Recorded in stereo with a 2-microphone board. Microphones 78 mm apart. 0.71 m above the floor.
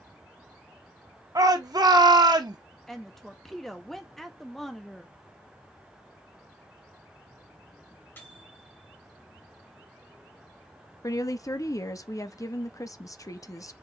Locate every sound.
1.4 s a shout: 50° right (ahead or behind), 1.1 m; by 2.6 s 60° right (ahead or behind), 1.0 m
2.9 s a woman speaking: 5° left (ahead or behind), 0.5 m
8.2 s a microwave: 30° left (ahead or behind), 1.9 m
11.0 s a woman speaking: 45° left (ahead or behind), 0.5 m